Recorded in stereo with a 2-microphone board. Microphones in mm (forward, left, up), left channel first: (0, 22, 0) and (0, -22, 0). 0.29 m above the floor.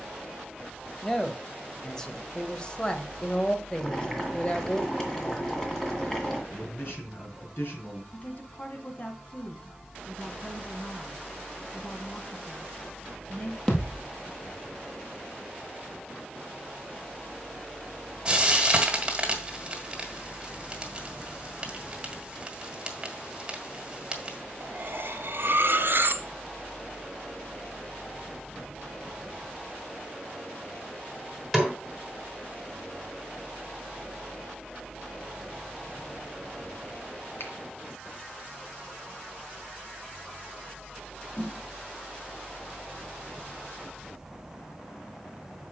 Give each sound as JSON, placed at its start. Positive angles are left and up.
{"t": 1.0, "sound": "a man speaking", "side_deg": 15, "distance_m": 1.0}
{"t": 2.4, "sound": "a woman speaking", "side_deg": 20, "distance_m": 1.0}
{"t": 3.8, "sound": "boiling", "side_deg": 15, "distance_m": 2.0}
{"t": 6.5, "sound": "a man speaking", "side_deg": 55, "distance_m": 3.5}
{"t": 8.1, "sound": "a woman speaking", "side_deg": 35, "distance_m": 1.8}
{"t": 13.7, "sound": "a thud", "side_deg": 20, "distance_m": 1.8}
{"t": 18.2, "sound": "frying", "side_deg": -20, "distance_m": 1.9}
{"t": 24.6, "sound": "cutlery clinking", "side_deg": -60, "distance_m": 1.2}
{"t": 31.5, "sound": "a snare drum", "side_deg": 0, "distance_m": 2.5}
{"t": 37.4, "sound": "a finger snap", "side_deg": 65, "distance_m": 1.9}
{"t": 41.4, "sound": "a snare drum", "side_deg": 30, "distance_m": 4.0}